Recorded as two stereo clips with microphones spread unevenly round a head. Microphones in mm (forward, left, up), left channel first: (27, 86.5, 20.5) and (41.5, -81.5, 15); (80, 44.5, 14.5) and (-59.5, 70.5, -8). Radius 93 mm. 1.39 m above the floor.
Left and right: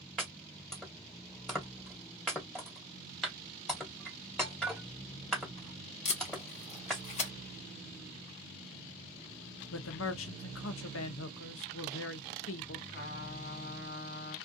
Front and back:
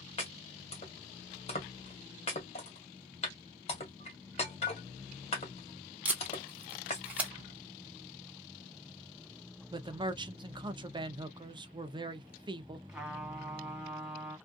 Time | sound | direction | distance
0.2 | chopping | 10° left | 1.7 m
6.0 | tape being pulled | 85° left | 1.2 m
9.7 | a man speaking | 110° left | 0.7 m
12.9 | a trumpet | 85° left | 1.7 m